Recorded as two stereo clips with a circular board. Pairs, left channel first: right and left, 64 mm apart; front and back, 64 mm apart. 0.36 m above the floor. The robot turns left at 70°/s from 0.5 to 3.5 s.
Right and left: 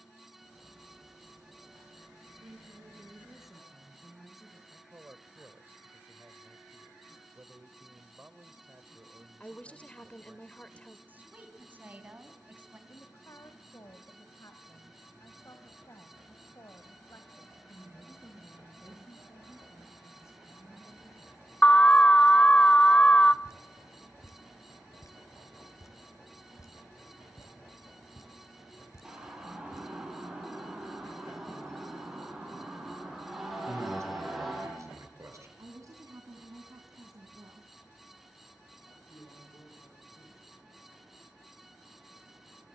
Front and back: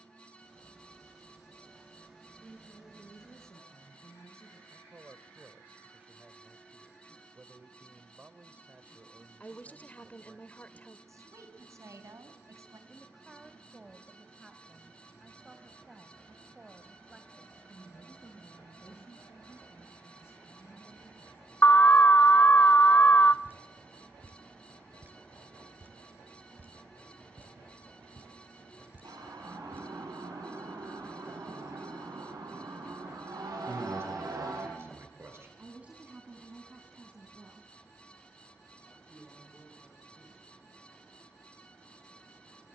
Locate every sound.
2.4 s a woman speaking: 80° left, 4 m; by 4.6 s straight ahead, 4 m
4.7 s a man speaking: 125° left, 1.2 m
9.4 s a woman speaking: 40° right, 1.1 m
11.1 s a woman speaking: 150° left, 3.5 m
12.9 s a woman speaking: 100° right, 1.6 m
17.7 s a woman speaking: 50° right, 7.5 m
21.6 s an alarm: 30° right, 0.6 m
23.4 s dripping: 120° right, 4 m
29.0 s a siren: 170° left, 7 m; by 34.7 s straight behind, 10.5 m
33.7 s a man speaking: 130° left, 7 m
35.6 s a woman speaking: 110° left, 2.5 m
38.9 s a man speaking: 90° right, 9.5 m